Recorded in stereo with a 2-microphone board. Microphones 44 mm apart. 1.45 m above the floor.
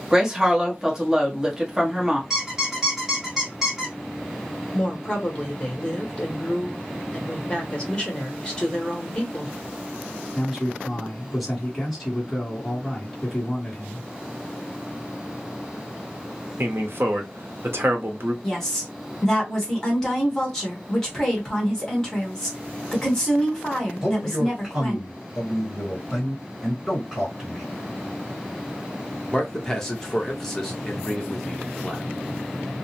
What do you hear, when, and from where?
0.1 s a woman speaking: 10° right (ahead or behind), 1.0 m
2.3 s a squeak: 5° right (ahead or behind), 1.5 m
4.7 s a woman speaking: 20° left (ahead or behind), 1.1 m
10.3 s a man speaking: centre (ahead or behind), 1.1 m
16.6 s a man speaking: 65° right (ahead or behind), 0.7 m
18.4 s a woman speaking: 15° left (ahead or behind), 1.4 m
24.0 s a man speaking: 20° right (ahead or behind), 1.6 m
29.3 s a man speaking: 10° left (ahead or behind), 0.9 m